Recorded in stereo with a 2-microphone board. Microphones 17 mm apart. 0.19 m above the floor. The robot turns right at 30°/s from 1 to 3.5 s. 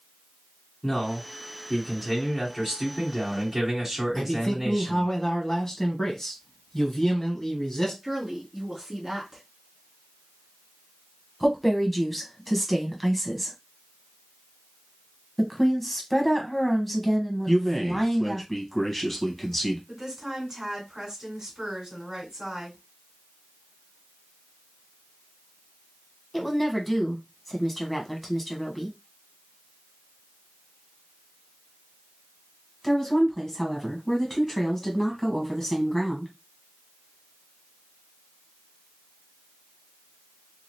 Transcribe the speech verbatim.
No, he continued after stooping down and giving a short I examination. Bethink me how at our last embrace you vehemently resist. Surely you will see that. Pokeberry juice to stain ices. The queen spread out her arms again and went you may, flying Fledgeby graciously conceded. But this time Tad pressed in the spurs on the right side. It will never do, said Mister Rattler to Mister Roby. There was one place, however, where the two trails did not go over the same ground.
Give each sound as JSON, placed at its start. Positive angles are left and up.
{"t": 0.8, "sound": "a man speaking", "side_deg": 5, "distance_m": 1.7}
{"t": 4.2, "sound": "a man speaking", "side_deg": 20, "distance_m": 1.2}
{"t": 8.0, "sound": "a woman speaking", "side_deg": -35, "distance_m": 2.0}
{"t": 11.4, "sound": "a woman speaking", "side_deg": 0, "distance_m": 1.0}
{"t": 15.4, "sound": "a woman speaking", "side_deg": 10, "distance_m": 1.0}
{"t": 17.5, "sound": "a man speaking", "side_deg": 15, "distance_m": 1.2}
{"t": 19.9, "sound": "a woman speaking", "side_deg": -40, "distance_m": 2.0}
{"t": 26.3, "sound": "a woman speaking", "side_deg": 5, "distance_m": 1.1}
{"t": 32.8, "sound": "a woman speaking", "side_deg": 20, "distance_m": 1.1}